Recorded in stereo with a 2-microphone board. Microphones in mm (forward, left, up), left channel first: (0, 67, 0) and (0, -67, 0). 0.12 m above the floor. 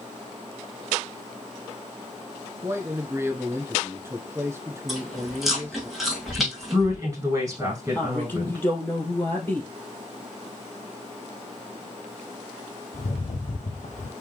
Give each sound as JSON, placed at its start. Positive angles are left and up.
{"t": 2.6, "sound": "a man speaking", "side_deg": -20, "distance_m": 1.2}
{"t": 4.9, "sound": "chewing", "side_deg": 0, "distance_m": 3.0}
{"t": 6.3, "sound": "a woman speaking", "side_deg": -20, "distance_m": 4.0}
{"t": 8.0, "sound": "a woman speaking", "side_deg": 15, "distance_m": 3.0}
{"t": 12.9, "sound": "a rattle", "side_deg": 70, "distance_m": 1.3}